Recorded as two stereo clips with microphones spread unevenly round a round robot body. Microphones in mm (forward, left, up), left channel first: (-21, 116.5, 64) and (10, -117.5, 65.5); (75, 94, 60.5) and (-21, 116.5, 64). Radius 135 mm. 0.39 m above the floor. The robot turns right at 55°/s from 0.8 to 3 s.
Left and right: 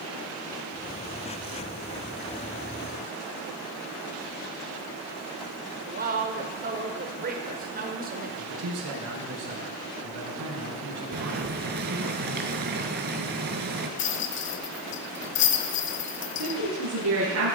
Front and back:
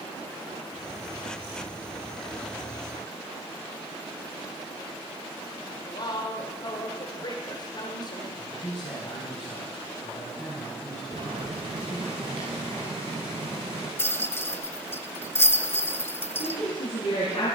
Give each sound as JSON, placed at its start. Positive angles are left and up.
{"t": 5.8, "sound": "a woman speaking", "azimuth_deg": -40, "distance_m": 1.5}
{"t": 8.4, "sound": "a man speaking", "azimuth_deg": -85, "distance_m": 5.0}
{"t": 11.1, "sound": "boiling", "azimuth_deg": -130, "distance_m": 1.4}
{"t": 14.0, "sound": "a rattle", "azimuth_deg": 55, "distance_m": 0.9}
{"t": 16.4, "sound": "a woman speaking", "azimuth_deg": -55, "distance_m": 5.5}